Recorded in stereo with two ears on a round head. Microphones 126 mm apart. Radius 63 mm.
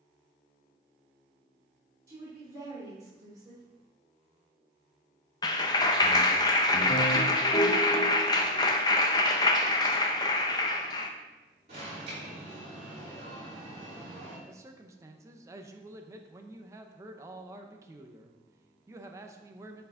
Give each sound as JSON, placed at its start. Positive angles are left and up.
{"t": 2.1, "sound": "a woman speaking", "side_deg": -20, "distance_m": 3.0}
{"t": 5.4, "sound": "a clap", "side_deg": 30, "distance_m": 0.7}
{"t": 11.7, "sound": "an alarm", "side_deg": -45, "distance_m": 4.0}
{"t": 14.5, "sound": "a man speaking", "side_deg": -20, "distance_m": 0.8}